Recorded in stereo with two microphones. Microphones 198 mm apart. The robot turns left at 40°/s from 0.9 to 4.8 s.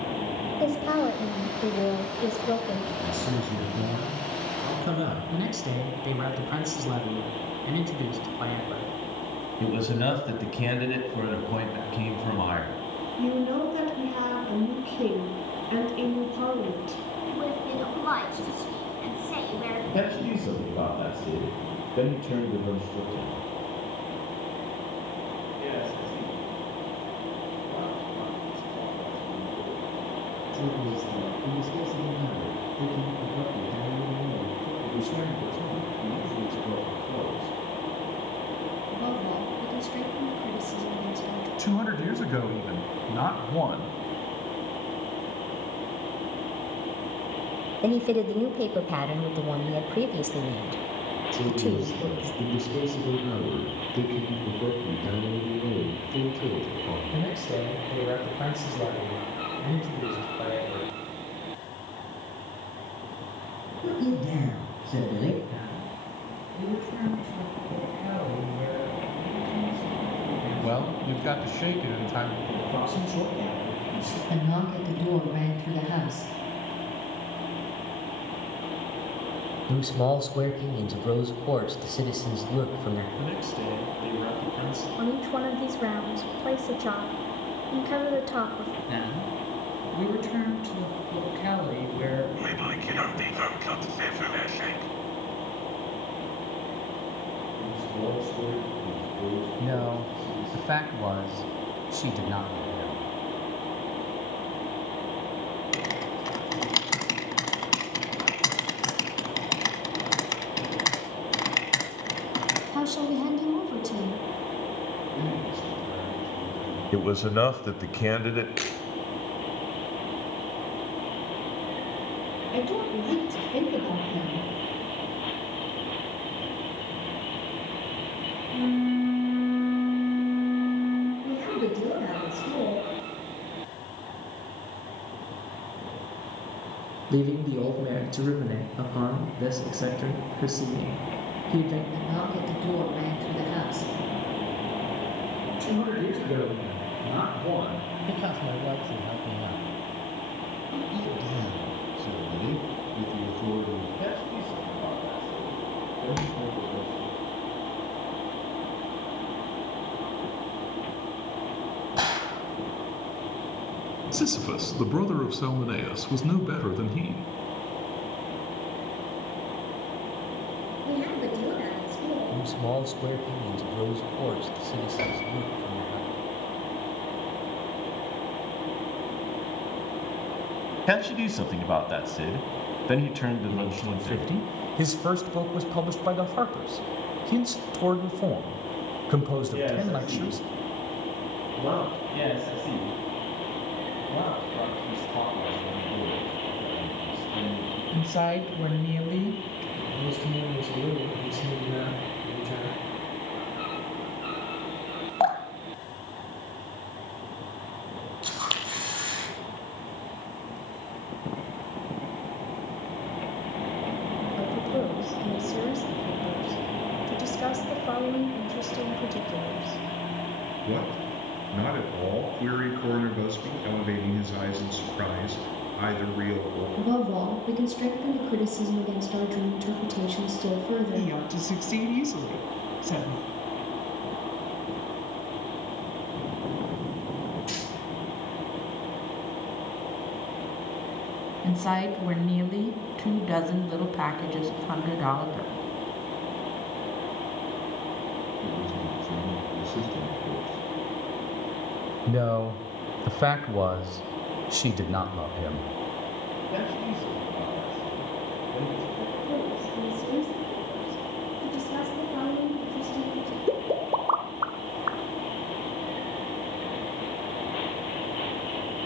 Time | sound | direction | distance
0.6 | a woman speaking | 20° left (ahead or behind) | 1.2 m
3.0 | a man speaking | 75° right | 4 m
5.3 | a man speaking | 20° right (ahead or behind) | 2 m
9.6 | a man speaking | 45° left (ahead or behind) | 2 m
13.2 | a woman speaking | 35° right (ahead or behind) | 2.5 m
17.3 | a woman speaking | 10° left (ahead or behind) | 3 m
19.9 | a man speaking | 40° left (ahead or behind) | 7 m
25.6 | a man speaking | 45° left (ahead or behind) | 5.5 m
30.5 | a man speaking | 55° right (ahead or behind) | 2 m
34.8 | a man speaking | 35° left (ahead or behind) | 7.5 m
38.9 | a woman speaking | 60° left (ahead or behind) | 3 m
41.6 | a man speaking | 15° left (ahead or behind) | 1.6 m
47.8 | a woman speaking | 10° right (ahead or behind) | 1.1 m
51.3 | a man speaking | 5° left (ahead or behind) | 6.5 m
57.1 | a man speaking | 20° left (ahead or behind) | 10 m
63.8 | a man speaking | 45° left (ahead or behind) | 2.5 m
65.5 | a man speaking | 65° right (ahead or behind) | 5.5 m
70.6 | a man speaking | 15° left (ahead or behind) | 1.7 m
72.5 | a man speaking | 30° left (ahead or behind) | 8.5 m
74.3 | a woman speaking | 40° left (ahead or behind) | 1.9 m
79.7 | a man speaking | 25° left (ahead or behind) | 1.7 m
83.2 | a man speaking | 45° right (ahead or behind) | 3 m
85.0 | a woman speaking | 15° right (ahead or behind) | 1.2 m
88.9 | a man speaking | 55° left (ahead or behind) | 2.5 m
92.4 | whispering | 15° right (ahead or behind) | 1.0 m
97.6 | a man speaking | 25° left (ahead or behind) | 5 m
99.6 | a man speaking | 15° right (ahead or behind) | 1.6 m
105.7 | writing | 20° left (ahead or behind) | 1.1 m
112.7 | a woman speaking | 20° right (ahead or behind) | 2 m
115.1 | a man speaking | 15° left (ahead or behind) | 9.5 m
116.9 | a man speaking | 15° left (ahead or behind) | 0.9 m
118.6 | breaking glass | 50° left (ahead or behind) | 6.5 m
122.5 | a woman speaking | 30° left (ahead or behind) | 6.5 m
128.5 | a flute | 15° right (ahead or behind) | 5.5 m
131.2 | a woman speaking | 60° left (ahead or behind) | 5.5 m
137.1 | a man speaking | 20° right (ahead or behind) | 3 m
141.9 | a woman speaking | 15° left (ahead or behind) | 6 m
145.6 | a man speaking | 55° right (ahead or behind) | 5.5 m
148.1 | a man speaking | 35° right (ahead or behind) | 1.1 m
150.7 | a man speaking | 35° right (ahead or behind) | 2 m
154.0 | a man speaking | 40° left (ahead or behind) | 10 m
156.2 | tapping | centre (ahead or behind) | 3 m
162.0 | a gunshot | 20° right (ahead or behind) | 2.0 m
164.1 | a man speaking | centre (ahead or behind) | 2 m
170.8 | a woman speaking | 65° right (ahead or behind) | 5 m
172.3 | a man speaking | 30° left (ahead or behind) | 1.3 m
175.0 | a piano | 50° left (ahead or behind) | 6 m
180.9 | a man speaking | centre (ahead or behind) | 1.6 m
183.5 | a man speaking | 20° right (ahead or behind) | 1.2 m
189.5 | a man speaking | 20° right (ahead or behind) | 4.5 m
192.1 | a man speaking | 50° left (ahead or behind) | 2.5 m
197.9 | a woman speaking | 40° left (ahead or behind) | 1.7 m
199.8 | a man speaking | centre (ahead or behind) | 8.5 m
205.2 | dripping | 30° left (ahead or behind) | 2.0 m
208.2 | a camera shutter | 25° right (ahead or behind) | 2.5 m
214.4 | a woman speaking | 15° left (ahead or behind) | 1.5 m
220.7 | a man speaking | 70° right (ahead or behind) | 3.5 m
226.8 | a woman speaking | 35° right (ahead or behind) | 4.5 m
230.9 | a woman speaking | 40° left (ahead or behind) | 1.8 m
237.5 | a dropped coin | 30° right (ahead or behind) | 9.5 m
241.4 | a woman speaking | 5° left (ahead or behind) | 2 m
248.4 | a man speaking | 15° right (ahead or behind) | 6.5 m
252.1 | a man speaking | 20° right (ahead or behind) | 1.0 m
256.5 | a man speaking | 30° left (ahead or behind) | 7 m
259.0 | a woman speaking | 25° left (ahead or behind) | 8 m
263.5 | a pop | 30° right (ahead or behind) | 0.7 m